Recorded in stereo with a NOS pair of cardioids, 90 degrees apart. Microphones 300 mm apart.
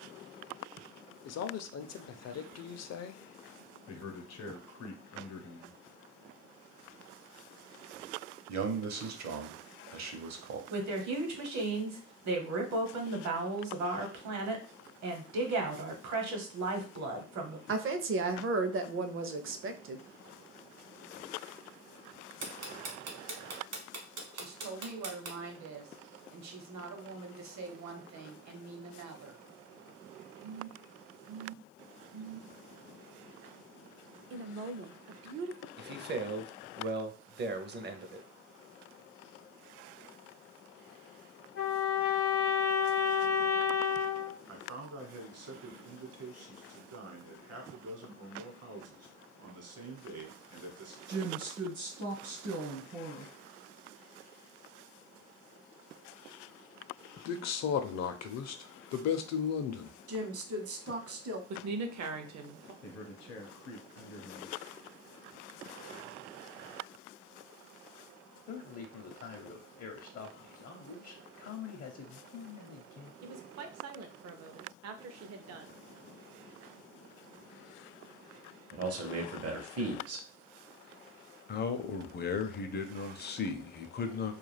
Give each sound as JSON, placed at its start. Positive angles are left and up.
{"t": 1.2, "sound": "a man speaking", "azimuth_deg": 55, "distance_m": 0.5}
{"t": 3.9, "sound": "a man speaking", "azimuth_deg": 60, "distance_m": 0.8}
{"t": 8.5, "sound": "a man speaking", "azimuth_deg": -60, "distance_m": 0.8}
{"t": 10.7, "sound": "a woman speaking", "azimuth_deg": -65, "distance_m": 1.0}
{"t": 17.7, "sound": "a woman speaking", "azimuth_deg": -45, "distance_m": 0.6}
{"t": 22.4, "sound": "ticking", "azimuth_deg": -60, "distance_m": 1.1}
{"t": 24.3, "sound": "a woman speaking", "azimuth_deg": -65, "distance_m": 0.9}
{"t": 30.4, "sound": "a phone buzzing", "azimuth_deg": -65, "distance_m": 0.8}
{"t": 34.3, "sound": "a woman speaking", "azimuth_deg": -55, "distance_m": 0.5}
{"t": 35.8, "sound": "a man speaking", "azimuth_deg": -35, "distance_m": 0.6}
{"t": 41.5, "sound": "a trumpet", "azimuth_deg": 55, "distance_m": 0.8}
{"t": 44.5, "sound": "a man speaking", "azimuth_deg": -55, "distance_m": 1.0}
{"t": 51.1, "sound": "a woman speaking", "azimuth_deg": -60, "distance_m": 1.2}
{"t": 57.2, "sound": "a man speaking", "azimuth_deg": 60, "distance_m": 0.6}
{"t": 60.1, "sound": "a woman speaking", "azimuth_deg": -55, "distance_m": 0.9}
{"t": 61.5, "sound": "a woman speaking", "azimuth_deg": -65, "distance_m": 0.7}
{"t": 62.8, "sound": "a man speaking", "azimuth_deg": 65, "distance_m": 1.0}
{"t": 68.5, "sound": "a man speaking", "azimuth_deg": 50, "distance_m": 0.6}
{"t": 73.2, "sound": "a woman speaking", "azimuth_deg": -60, "distance_m": 0.6}
{"t": 78.7, "sound": "a man speaking", "azimuth_deg": -55, "distance_m": 0.7}
{"t": 81.5, "sound": "a man speaking", "azimuth_deg": 35, "distance_m": 0.5}